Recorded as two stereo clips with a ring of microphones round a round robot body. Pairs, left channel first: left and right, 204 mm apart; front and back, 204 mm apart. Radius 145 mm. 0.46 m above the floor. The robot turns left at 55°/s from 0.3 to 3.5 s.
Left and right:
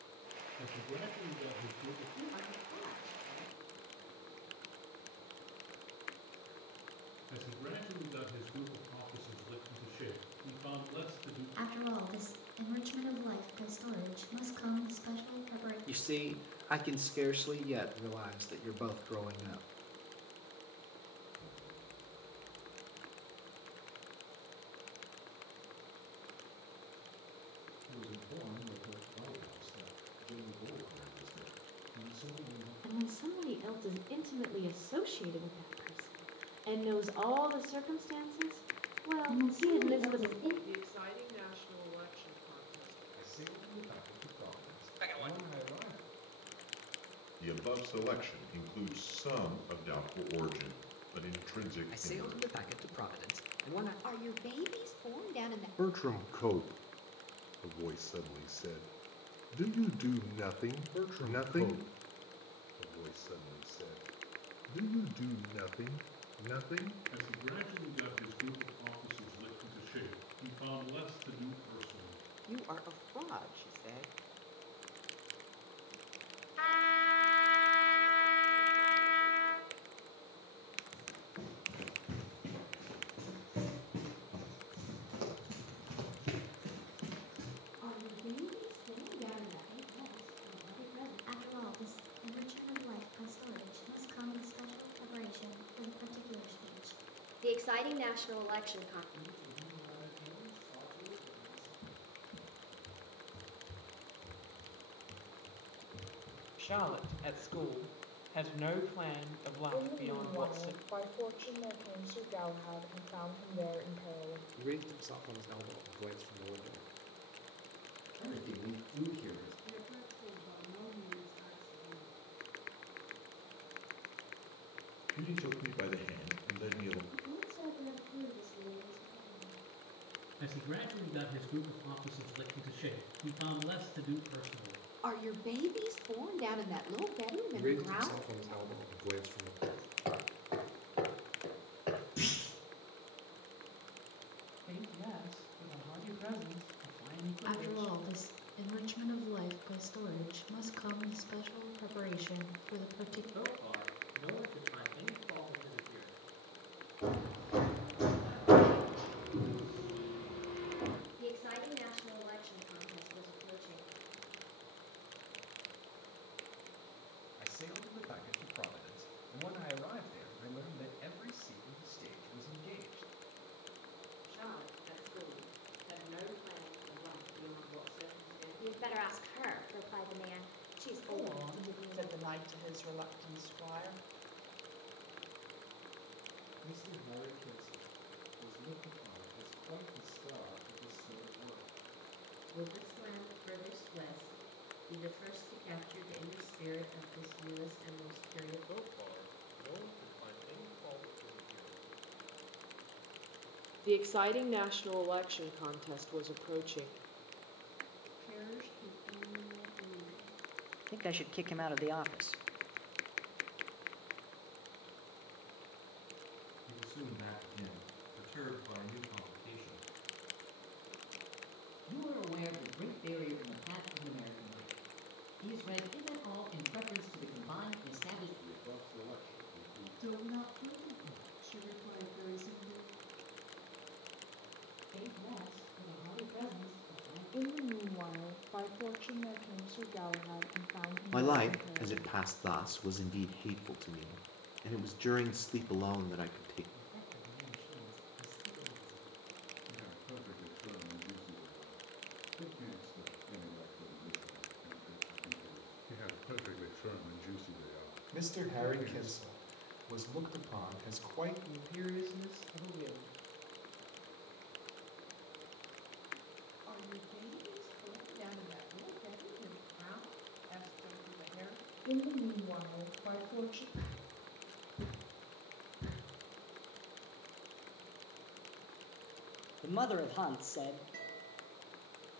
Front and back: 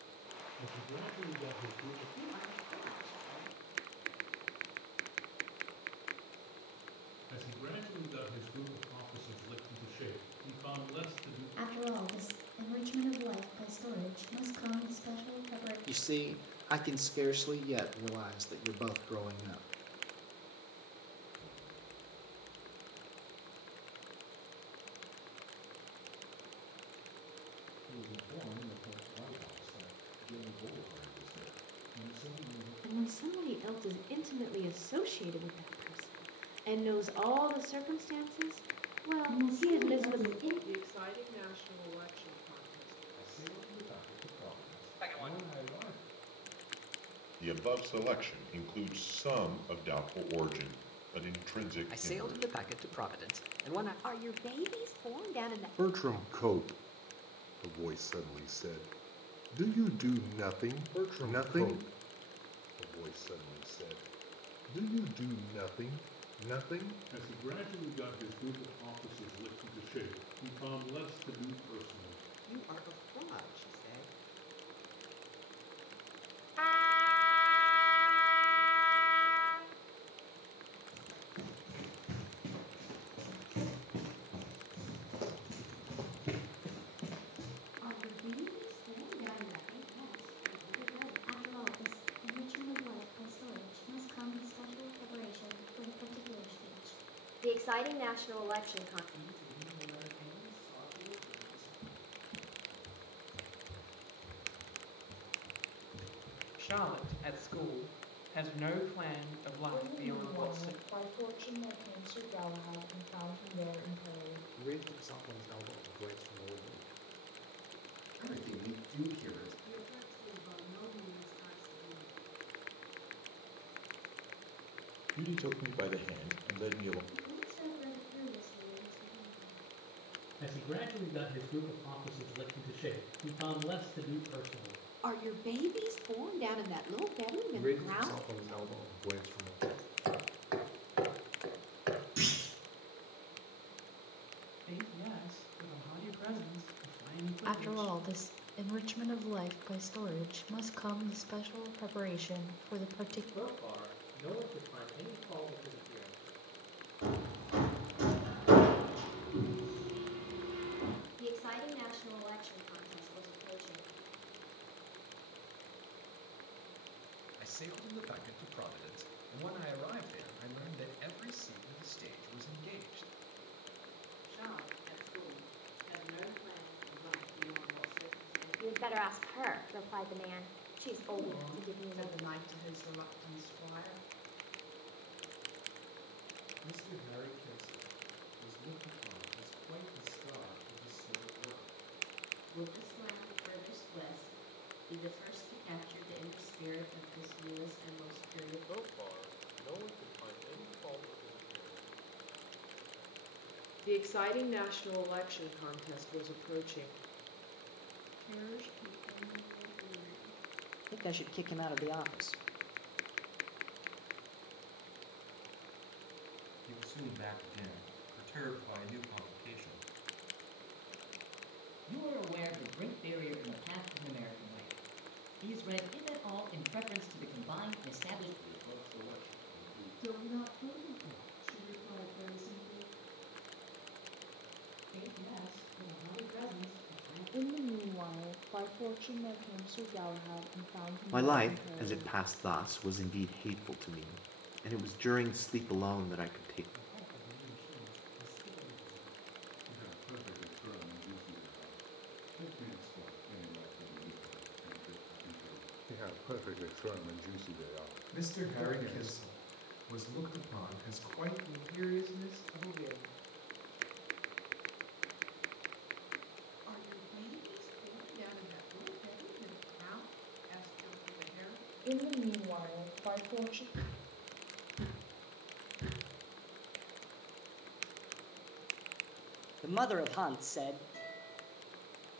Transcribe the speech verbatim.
As he gradually got his group of officers licked into shape, he found less to do. After all, this enrichment of life by storage must come with special preparation. You see, I can scarcely yet realize that you're both growing up. He was informed that the White House that Jamie Beauregard was there, and so and when somebody else is intimately associated with that person and knows all the circumstances, well, he and Elizabeth... The exciting national election contest. I sailed from the dock to Providence. I got one. The above selection includes some of doubtful origin, but intrinsic... I sailed in the packet to Providence, and when I... Are your babies born down in the... Bertram Cope, a voice suddenly said. Do you do nothing? Bertram Nothing? Cope, a voice suddenly said. Do you do nothing? Nothing? As he gradually got his group of officers licked into shape, he found less to do personally. You are a fraud, she said. Are your babies staying down in the White House? After all, this enrichment of life by storage must come with special preparation for the particular stage. The exciting national election conference. Charlotte, at school, has no plan of life in the beyond what's... By fortune, there came Sir Galahad and found him there in peril. He raised himself on his elbow and glanced from the window. Everything we do here is... The effects will by no means accident. Judy took me by the hand and led me along. As he gradually got his group of officers licked into shape, he found less to do personally. Are your babies born down in that little bedroom in the ground? He raised himself on his elbow and glanced from the... Eight yes, but the haughty presence of flaming flames. After all, this enrichment of life by storage must come with special preparation for the particular... So far, no one could find any fault in his appearance. The exciting national election contest was approaching. I sailed in the packet to Providence, and when I arrived there, I learned that every seat of the stage was engaged. Charlotte, at school, has no plan of life beyond what circumstances... You'd better ask her, replied the man. She's old enough to give you... said the knight to his reluctant squire. Mister Harry Kinsey was looked upon as quite the star of this sort of work. Will this land furthest west be the first to capture the inner spirit of this newest and most curious? So far, no one could find any fault with his appearance. The exciting national election contest was approaching. I think I should kick him out of the office. He was soon back again, perturbed by a new complication. You are aware of the Great Barrier in the path of an American way. He is read, if at all, in preference to the combined and established... The above selection includes... So not political, she replied very simply. Thank yes, for the haughty presence of... In the meanwhile, by fortune there came Sir Galahad and found him... My life, as it passed thus, was indeed hateful to me, and it was during sleep alone that I could take... He had a perfectly firm and juicy day off. Mister Harry Kinsey was looked upon as quite the imperiousness of a wind. Are your babies born down in that little bedroom in the town? Asked Josie the Harry. In the meanwhile, by fortune... The mother of Hans said...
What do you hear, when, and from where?
0.6 s a man speaking: straight ahead, 9.5 m; by 2.0 s 80° right, 9.5 m
2.1 s a woman speaking: 80° right, 3.5 m; by 3.5 s 155° right, 3.5 m
7.3 s a man speaking: 145° right, 5.5 m
11.6 s a woman speaking: 120° right, 2 m
15.9 s a man speaking: 160° right, 1.0 m
21.4 s an explosion: 140° right, 4 m
27.9 s a man speaking: 95° right, 3 m
32.8 s a woman speaking: 150° right, 1.1 m
39.3 s a woman speaking: 175° right, 7.5 m
40.6 s a woman speaking: 130° right, 1.4 m
43.1 s a man speaking: 70° right, 1.9 m
45.0 s a man speaking: 80° right, 1.8 m
47.4 s a man speaking: 135° left, 2.0 m
51.9 s a man speaking: 85° left, 1.1 m
54.0 s a woman speaking: 75° left, 1.3 m
55.8 s a man speaking: 140° left, 0.7 m
60.9 s a man speaking: 65° left, 1.2 m
67.1 s a man speaking: 75° right, 3.5 m
72.5 s a woman speaking: 10° right, 1.0 m
76.6 s a trumpet: 80° left, 2 m
80.9 s running footsteps: 165° right, 8 m; by 87.6 s 75° right, 4.5 m
87.8 s a woman speaking: 170° left, 4.5 m
89.7 s a woman speaking: 150° right, 8 m
91.3 s a woman speaking: 85° right, 1.9 m
97.4 s a woman speaking: 105° right, 1.3 m
99.1 s a man speaking: 165° left, 4.5 m
101.8 s a cupboard door: 140° left, 2 m
106.6 s a woman speaking: 35° left, 2.5 m
109.7 s a woman speaking: 15° left, 2.5 m
114.6 s a man speaking: 65° right, 1.0 m
118.2 s a man speaking: 165° left, 5 m
119.6 s a woman speaking: 160° right, 6 m
125.2 s a man speaking: 125° left, 1.8 m
127.1 s a woman speaking: 170° left, 6 m
130.4 s a man speaking: 85° right, 3 m
135.0 s a woman speaking: 145° right, 1.3 m
137.5 s a man speaking: 100° right, 1.7 m
139.6 s hammering: 160° right, 1.9 m
142.2 s a clunk: 170° left, 5 m
144.7 s a woman speaking: straight behind, 2.5 m
147.4 s a woman speaking: 85° left, 1.6 m
153.3 s a man speaking: 75° right, 4 m
157.0 s hammering: straight behind, 9.5 m
161.2 s a woman speaking: 155° right, 4 m
167.4 s a man speaking: 170° left, 2.0 m
174.3 s a woman speaking: 135° right, 6.5 m
178.6 s a woman speaking: 105° left, 1.7 m
181.1 s a woman speaking: 40° right, 2.5 m
186.6 s a man speaking: 165° right, 6 m
192.5 s a woman speaking: 150° right, 5 m
198.7 s a man speaking: 60° left, 2 m
203.9 s a woman speaking: 30° right, 1.0 m
208.2 s a woman speaking: 170° right, 2.5 m
210.9 s a man speaking: 15° right, 0.7 m
216.7 s a man speaking: 145° left, 3.5 m
221.9 s a man speaking: 155° left, 2.5 m
228.4 s a man speaking: 170° right, 9.5 m
230.0 s a woman speaking: 55° right, 4 m
234.9 s a woman speaking: 160° right, 7 m
237.3 s a woman speaking: 165° left, 0.8 m
241.1 s a man speaking: 70° left, 0.8 m
246.7 s a man speaking: 110° right, 3.5 m
249.7 s a man speaking: 170° right, 5.5 m
255.9 s a man speaking: 115° left, 1.4 m
258.1 s a man speaking: 40° right, 2.5 m
261.4 s a woman speaking: 140° right, 1.9 m
266.7 s a woman speaking: 165° right, 2 m
271.9 s a woman speaking: 135° left, 2.5 m
273.7 s a thud: 165° right, 1.9 m
279.6 s a man speaking: 90° left, 1.0 m
280.9 s a guitar: 50° right, 3.5 m